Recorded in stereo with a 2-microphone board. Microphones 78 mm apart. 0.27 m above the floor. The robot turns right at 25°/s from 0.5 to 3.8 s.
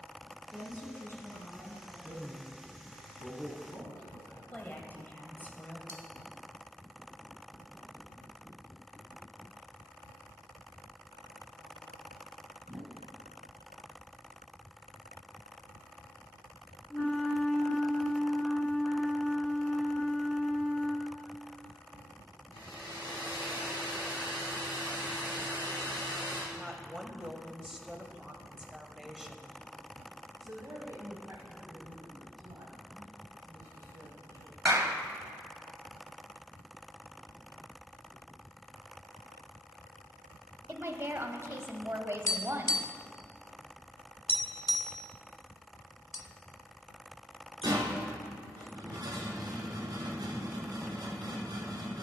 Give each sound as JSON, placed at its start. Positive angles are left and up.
{"t": 0.5, "sound": "a woman speaking", "azimuth_deg": 10, "distance_m": 2.0}
{"t": 2.0, "sound": "a man speaking", "side_deg": -20, "distance_m": 1.9}
{"t": 4.5, "sound": "a woman speaking", "side_deg": 20, "distance_m": 1.3}
{"t": 5.9, "sound": "cutlery clinking", "side_deg": -35, "distance_m": 1.5}
{"t": 12.6, "sound": "a whoosh", "side_deg": -60, "distance_m": 0.9}
{"t": 16.9, "sound": "a flute", "side_deg": 15, "distance_m": 1.4}
{"t": 22.5, "sound": "a hair dryer", "side_deg": 75, "distance_m": 3.5}
{"t": 26.5, "sound": "a woman speaking", "side_deg": -10, "distance_m": 1.0}
{"t": 30.4, "sound": "a woman speaking", "side_deg": -45, "distance_m": 1.8}
{"t": 34.6, "sound": "a clap", "side_deg": -40, "distance_m": 0.9}
{"t": 40.7, "sound": "a woman speaking", "side_deg": -35, "distance_m": 1.1}
{"t": 42.3, "sound": "tapping", "side_deg": 60, "distance_m": 0.8}
{"t": 47.6, "sound": "a rattle", "side_deg": -60, "distance_m": 2.5}